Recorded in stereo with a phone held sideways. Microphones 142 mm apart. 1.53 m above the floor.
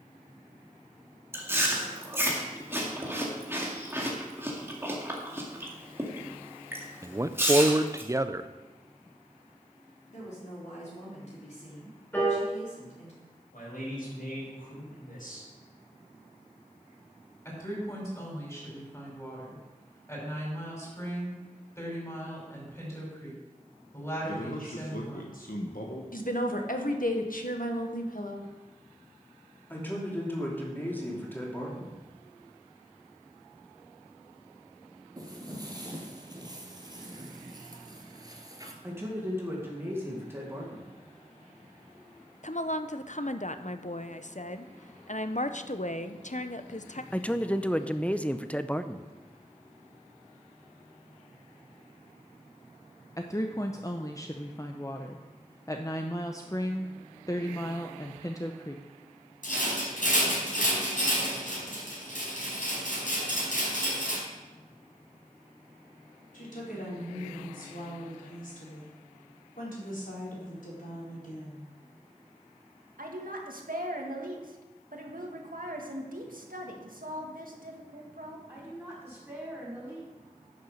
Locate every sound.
1.3 s chewing: 15° right (ahead or behind), 2.0 m
7.0 s a man speaking: 25° right (ahead or behind), 0.5 m
10.1 s a woman speaking: 55° left (ahead or behind), 4 m
12.1 s a piano: 15° left (ahead or behind), 4.5 m
13.5 s a man speaking: 80° left, 6 m
17.4 s a woman speaking: 20° left (ahead or behind), 5 m
24.2 s a man speaking: 85° left, 1.3 m
26.1 s a woman speaking: 75° left (ahead or behind), 1.4 m
29.7 s a man speaking: 15° left (ahead or behind), 3 m
35.2 s footsteps: 30° right (ahead or behind), 3 m; by 38.7 s 25° right (ahead or behind), 1.6 m
38.8 s a man speaking: 15° right (ahead or behind), 1.9 m
42.4 s a woman speaking: 60° left (ahead or behind), 0.6 m
47.1 s a man speaking: 10° left (ahead or behind), 0.5 m
53.2 s a woman speaking: 25° left (ahead or behind), 0.6 m
59.4 s a rattle: 70° left (ahead or behind), 4.5 m
66.3 s a woman speaking: 80° left, 4.5 m
73.0 s a woman speaking: 85° right, 1.8 m
78.5 s a woman speaking: 15° right (ahead or behind), 5.5 m